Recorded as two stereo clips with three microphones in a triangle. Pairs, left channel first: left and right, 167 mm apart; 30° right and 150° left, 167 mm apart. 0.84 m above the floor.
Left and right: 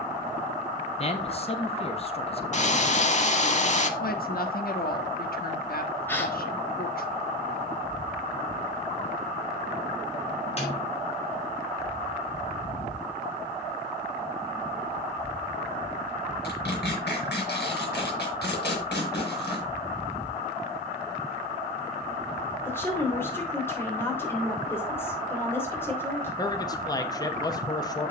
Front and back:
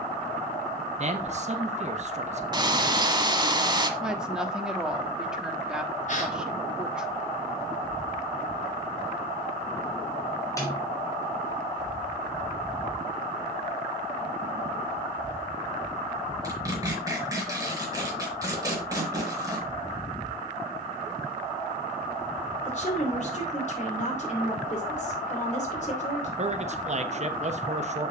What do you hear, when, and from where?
1.0 s a man speaking: 125° left, 1.2 m
2.5 s frying: 100° left, 0.9 m
4.0 s a woman speaking: 65° left, 1.2 m
6.1 s a gasp: 10° left, 1.9 m
10.6 s a snare drum: 40° left, 3 m
16.4 s tearing paper: 80° left, 4.5 m
22.6 s a woman speaking: 15° left, 3 m
26.4 s a man speaking: 145° left, 1.0 m